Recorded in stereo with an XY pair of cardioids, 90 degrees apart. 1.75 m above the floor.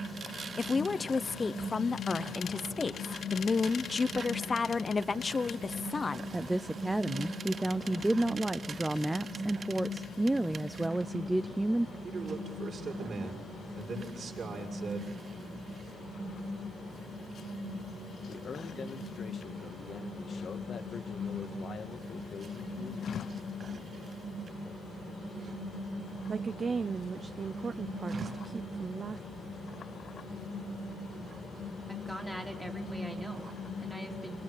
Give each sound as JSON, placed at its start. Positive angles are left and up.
{"t": 0.6, "sound": "a woman speaking", "azimuth_deg": 25, "distance_m": 0.9}
{"t": 6.3, "sound": "a woman speaking", "azimuth_deg": -20, "distance_m": 0.5}
{"t": 12.0, "sound": "a man speaking", "azimuth_deg": -60, "distance_m": 5.5}
{"t": 18.3, "sound": "a man speaking", "azimuth_deg": 45, "distance_m": 1.6}
{"t": 26.3, "sound": "a woman speaking", "azimuth_deg": -50, "distance_m": 0.6}
{"t": 31.9, "sound": "a woman speaking", "azimuth_deg": -10, "distance_m": 2.5}